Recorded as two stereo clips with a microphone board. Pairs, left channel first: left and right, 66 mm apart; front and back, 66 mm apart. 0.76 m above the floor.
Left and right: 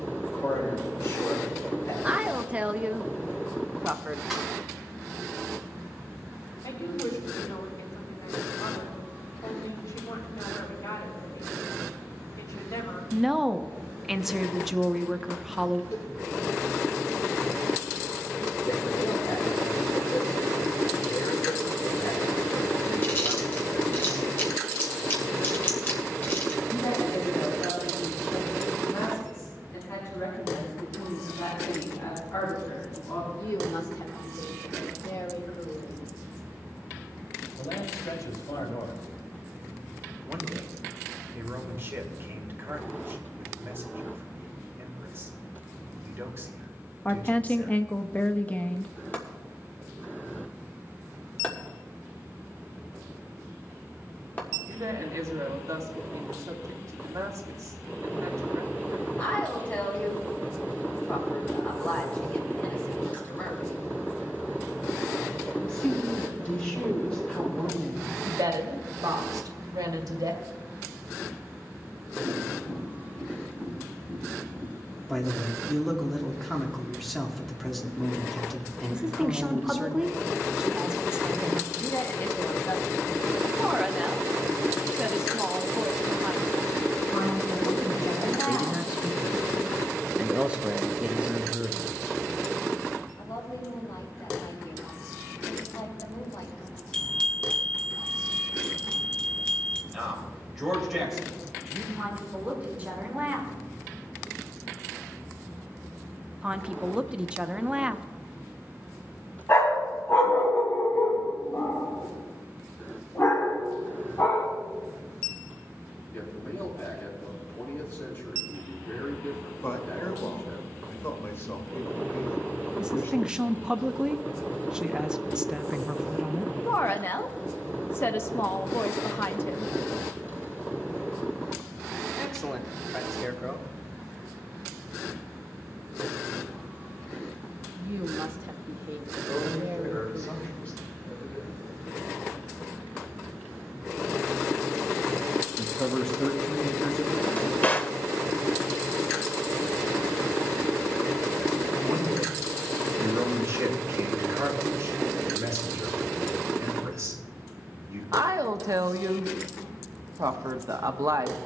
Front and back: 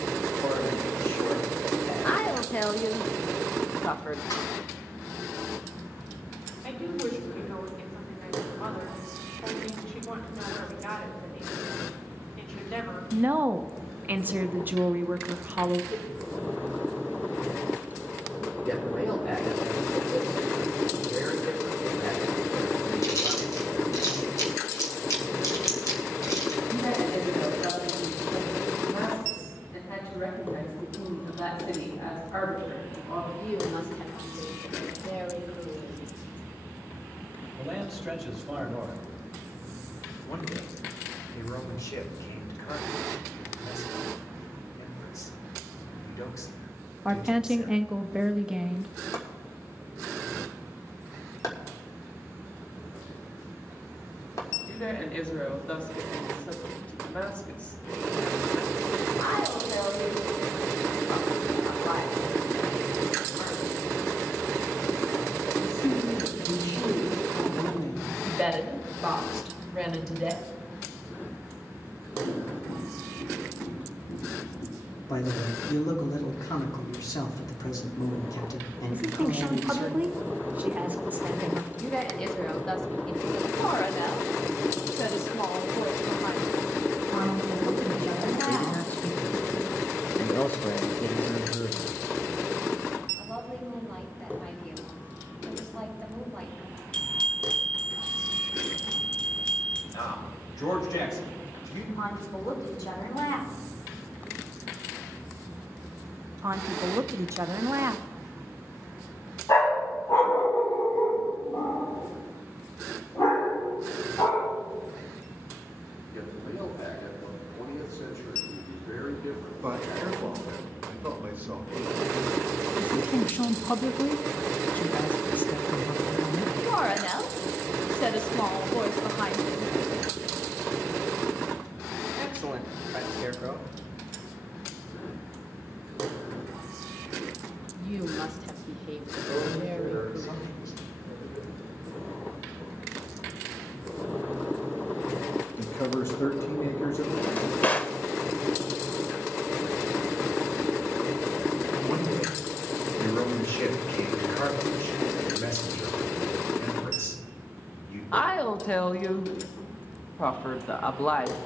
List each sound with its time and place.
0.2 s a man speaking: 40° left, 6.5 m; by 1.9 s 50° left, 5.5 m
2.0 s a woman speaking: 45° right, 0.7 m
4.3 s a snare drum: straight ahead, 4.5 m
6.6 s a woman speaking: 80° left, 4.5 m
13.1 s a woman speaking: 165° right, 0.6 m
15.9 s a cowbell: 60° left, 5 m
18.6 s a man speaking: 70° left, 2 m
23.0 s chewing: 35° left, 2.5 m
26.7 s a woman speaking: 40° left, 4.5 m
33.3 s a woman speaking: 65° left, 2.5 m
37.6 s a man speaking: 95° left, 3 m
40.2 s a man speaking: 35° right, 2.0 m
47.0 s a woman speaking: 115° left, 0.7 m
49.1 s chopping: 30° left, 1.6 m
54.7 s a woman speaking: 70° right, 2 m
59.2 s a woman speaking: 25° left, 4 m
65.6 s a woman speaking: 20° left, 5 m
68.2 s a woman speaking: 95° right, 2 m
72.2 s tapping: 15° left, 6.5 m
75.1 s a man speaking: 5° left, 1.9 m
78.9 s a woman speaking: 150° right, 1.1 m
81.8 s a woman speaking: 75° left, 1.3 m
83.6 s a woman speaking: 20° right, 1.1 m
87.1 s a woman speaking: 30° left, 4.5 m
88.5 s a man speaking: 35° right, 0.6 m
93.2 s a woman speaking: 75° left, 3.5 m
96.9 s a bell: 45° left, 0.9 m
99.9 s a man speaking: straight ahead, 4.5 m
101.9 s a woman speaking: 20° right, 5.5 m
106.4 s a woman speaking: 155° right, 0.5 m
109.5 s a dog barking: 45° left, 2 m
116.1 s a man speaking: 35° left, 6 m
119.6 s a man speaking: 125° left, 1.3 m
122.8 s a woman speaking: 25° right, 0.5 m
126.7 s a woman speaking: 60° left, 0.8 m
132.2 s a man speaking: 165° left, 1.0 m
137.8 s a woman speaking: 100° right, 0.7 m
139.3 s a man speaking: 25° left, 4.5 m
145.6 s a man speaking: 15° left, 1.0 m
147.2 s a drawer: 45° left, 0.5 m
151.8 s a man speaking: 50° right, 2.5 m
158.1 s a woman speaking: 65° right, 0.8 m